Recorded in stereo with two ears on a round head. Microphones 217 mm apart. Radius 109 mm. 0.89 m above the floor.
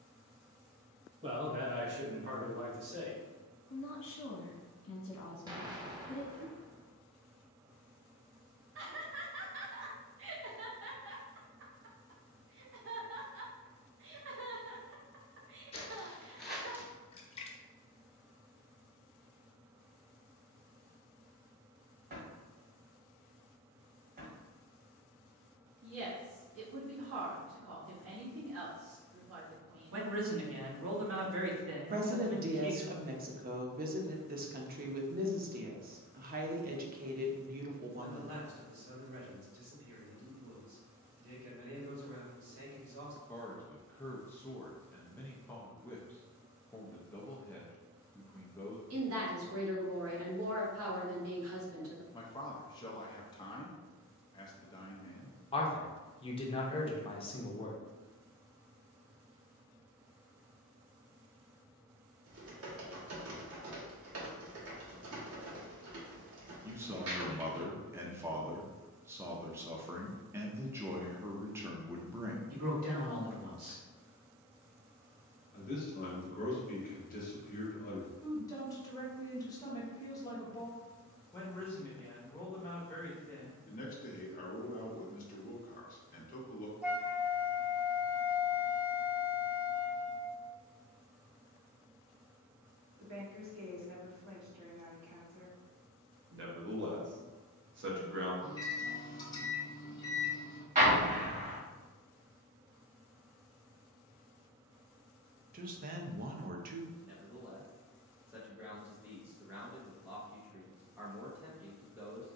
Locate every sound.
1.2 s a man speaking: 20° right (ahead or behind), 0.9 m; by 3.2 s 70° right (ahead or behind), 2 m
3.7 s a woman speaking: 60° left (ahead or behind), 1.3 m
5.5 s an explosion: 20° right (ahead or behind), 0.7 m
8.8 s laughter: 50° right (ahead or behind), 0.5 m
15.7 s footsteps: 25° left (ahead or behind), 0.9 m; by 16.9 s 15° right (ahead or behind), 1.0 m
17.1 s a splash: 25° left (ahead or behind), 0.6 m
22.1 s a drawer: 35° right (ahead or behind), 1.2 m
25.8 s a woman speaking: 60° right (ahead or behind), 1.7 m
29.9 s a man speaking: 60° right (ahead or behind), 1.1 m
31.9 s a woman speaking: 40° right (ahead or behind), 0.7 m
38.0 s a man speaking: 60° right (ahead or behind), 1.6 m
43.3 s a man speaking: 10° left (ahead or behind), 0.5 m
48.9 s a woman speaking: 65° right (ahead or behind), 1.6 m
52.1 s a man speaking: 20° left (ahead or behind), 0.6 m
55.5 s a man speaking: 25° left (ahead or behind), 0.7 m
62.3 s typing on a keyboard: 70° right (ahead or behind), 1.3 m
66.6 s a man speaking: 10° right (ahead or behind), 0.5 m
72.5 s a man speaking: 70° right (ahead or behind), 2.0 m
75.5 s a man speaking: 35° left (ahead or behind), 1.2 m
78.2 s a woman speaking: 15° left (ahead or behind), 1.0 m
81.3 s a man speaking: 10° left (ahead or behind), 1.3 m
83.7 s a man speaking: 35° left (ahead or behind), 0.9 m
86.8 s a flute: 5° right (ahead or behind), 0.6 m
93.0 s a woman speaking: 75° right (ahead or behind), 1.8 m
96.3 s a man speaking: 50° right (ahead or behind), 1.0 m
98.4 s a microwave: 15° left (ahead or behind), 0.6 m
100.8 s an explosion: 30° right (ahead or behind), 1.2 m
105.5 s a man speaking: 35° right (ahead or behind), 0.5 m
107.0 s a man speaking: 5° right (ahead or behind), 0.7 m